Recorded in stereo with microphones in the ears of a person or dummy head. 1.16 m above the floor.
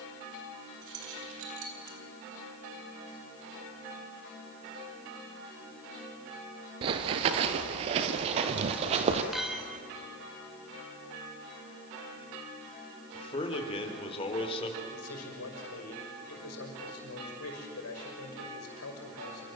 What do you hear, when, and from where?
0.8 s keys jangling: 85° right, 7 m
6.8 s running footsteps: 30° right (ahead or behind), 1.3 m; by 9.2 s 40° right (ahead or behind), 2.5 m
9.3 s a clink: 5° right (ahead or behind), 1.5 m
13.1 s a man speaking: 25° left (ahead or behind), 4.5 m
14.8 s a man speaking: 85° left, 6 m